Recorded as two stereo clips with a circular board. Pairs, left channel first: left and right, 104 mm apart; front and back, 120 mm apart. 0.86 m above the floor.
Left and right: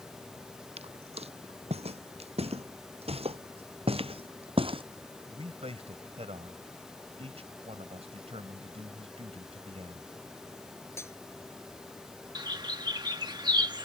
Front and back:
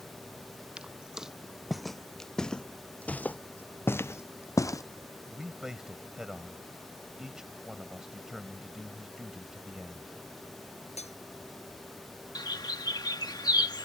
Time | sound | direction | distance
0.8 | footsteps | 95° right | ?
5.3 | a man speaking | 95° right | ?
11.0 | cutlery clinking | 25° left | ?
12.3 | a bird | 50° right | ?